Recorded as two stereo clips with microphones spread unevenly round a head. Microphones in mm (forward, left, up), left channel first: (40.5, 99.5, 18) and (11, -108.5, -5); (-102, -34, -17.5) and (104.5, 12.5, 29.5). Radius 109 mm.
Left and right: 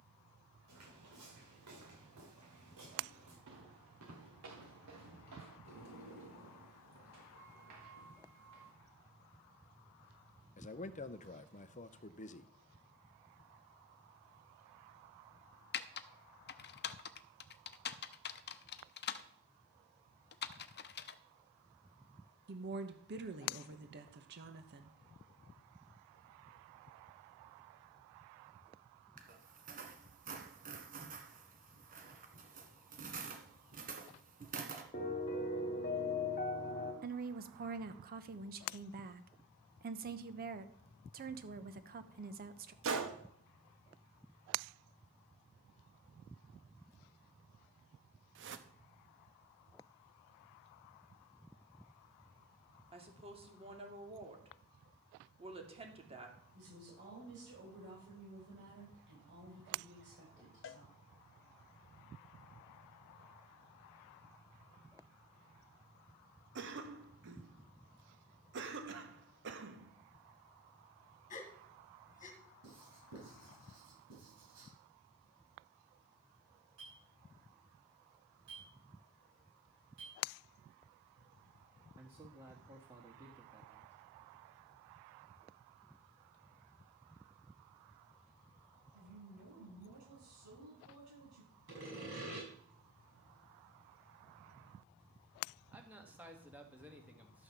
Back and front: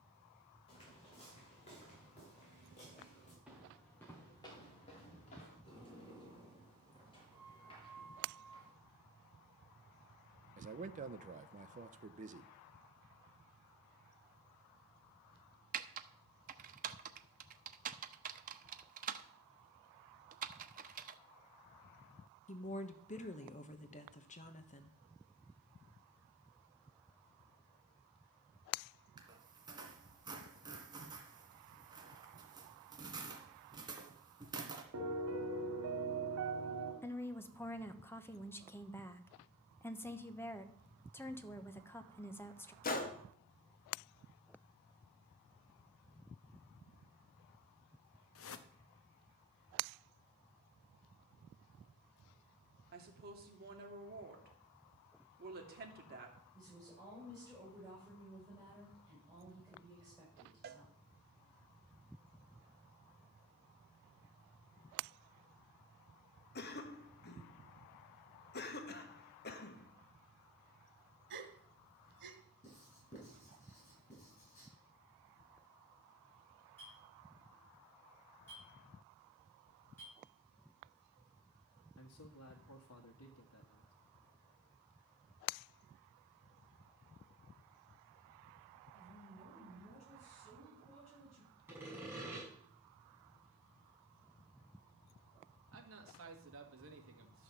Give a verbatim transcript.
As I went down the drive, my thoughts were busy. He mourned bitterly over the death of Jonathan. Henry was pouring out coffee when she came back, and Saint Hubert turned to her with a cup in his outstretched hand. I suppose you want a reward. We'll attend to that. This was all Mister Oberdoffer knew of the matter, and all he could be expected to tell. I'm so glad poor father did get that out. Have you no mortal soul, Porter, that you... I've not sized it up as anything of the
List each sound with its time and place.
0.7 s footsteps: 100° right, 8.5 m; by 3.4 s 110° right, 5.5 m
3.5 s footsteps: 65° right, 3 m; by 5.5 s 110° right, 5 m
5.7 s a sliding door: 100° right, 4.5 m
10.6 s a man speaking: 55° left, 0.6 m
15.7 s typing on a keyboard: 55° left, 0.7 m
22.5 s a woman speaking: 125° right, 1.0 m
29.2 s a squeak: 50° right, 1.7 m
34.9 s a piano: 30° left, 1.7 m
37.0 s a woman speaking: 105° right, 1.0 m
42.8 s a gunshot: 120° right, 1.4 m
48.4 s a whoosh: 140° right, 0.9 m
52.9 s a woman speaking: 35° right, 2.5 m
56.5 s a woman speaking: 70° right, 7 m
60.6 s a cowbell: 60° left, 0.5 m
66.5 s a cough: 130° right, 1.6 m
71.3 s a gasp: 35° left, 1.8 m
72.6 s writing: 110° right, 6.5 m
76.8 s a clink: 85° right, 8.5 m
82.0 s a man speaking: 170° right, 1.4 m
88.9 s a woman speaking: 105° right, 9 m
91.7 s sawing: 70° right, 7.5 m
95.7 s a man speaking: 20° right, 2 m